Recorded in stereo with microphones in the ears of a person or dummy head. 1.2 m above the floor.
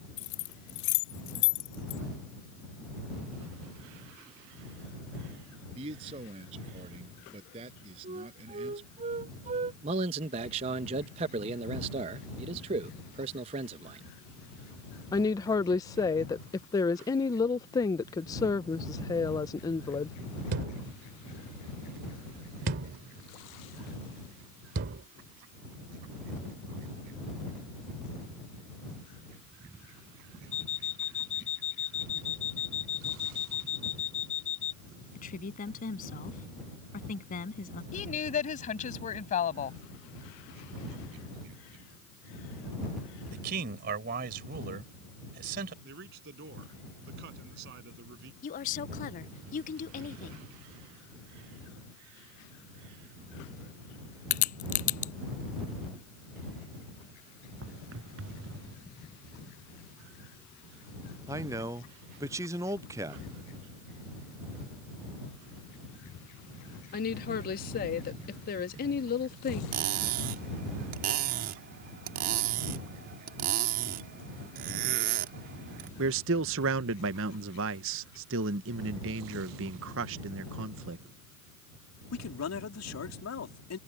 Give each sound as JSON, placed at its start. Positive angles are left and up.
{"t": 0.2, "sound": "keys jangling", "side_deg": 45}
{"t": 5.8, "sound": "a man speaking", "side_deg": -35}
{"t": 8.0, "sound": "a flute", "side_deg": -35}
{"t": 9.8, "sound": "a man speaking", "side_deg": -35}
{"t": 15.1, "sound": "a woman speaking", "side_deg": 15}
{"t": 20.5, "sound": "a thud", "side_deg": -55}
{"t": 30.5, "sound": "an alarm clock", "side_deg": 40}
{"t": 35.1, "sound": "a woman speaking", "side_deg": 35}
{"t": 37.9, "sound": "a woman speaking", "side_deg": 30}
{"t": 43.3, "sound": "a man speaking", "side_deg": -55}
{"t": 45.8, "sound": "a man speaking", "side_deg": -65}
{"t": 48.4, "sound": "a woman speaking", "side_deg": 45}
{"t": 54.3, "sound": "a crack", "side_deg": 45}
{"t": 57.6, "sound": "footsteps", "side_deg": -65}
{"t": 61.3, "sound": "a man speaking", "side_deg": -15}
{"t": 66.9, "sound": "a woman speaking", "side_deg": 55}
{"t": 69.7, "sound": "cutlery clinking", "side_deg": -45}
{"t": 76.0, "sound": "a man speaking", "side_deg": -70}
{"t": 82.1, "sound": "a man speaking", "side_deg": 65}